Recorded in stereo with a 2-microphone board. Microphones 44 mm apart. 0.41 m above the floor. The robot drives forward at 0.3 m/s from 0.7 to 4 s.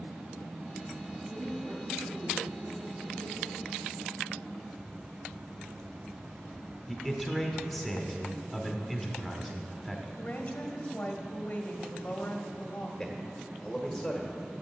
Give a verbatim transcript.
The iterate sanity of an enterprising peasant. Rancher and his wife were waiting at the lower end of the hall. And all of a sudden,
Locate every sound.
1.2 s a woman speaking: 65° right (ahead or behind), 3 m; by 3.5 s 60° right (ahead or behind), 3.5 m
6.9 s a man speaking: centre (ahead or behind), 1.2 m
10.2 s a woman speaking: 35° left (ahead or behind), 1.6 m
13.0 s a man speaking: 10° left (ahead or behind), 1.4 m